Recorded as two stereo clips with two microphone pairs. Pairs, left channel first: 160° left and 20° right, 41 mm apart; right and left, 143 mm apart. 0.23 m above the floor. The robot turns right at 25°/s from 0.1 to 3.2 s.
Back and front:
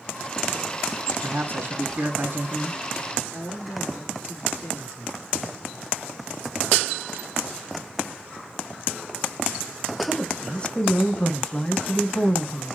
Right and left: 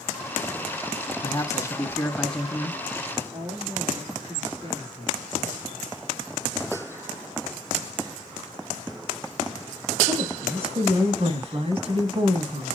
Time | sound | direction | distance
1.2 | a man speaking | 35° right | 1.7 m
3.3 | a woman speaking | 130° left | 4 m
10.1 | a woman speaking | 105° left | 2 m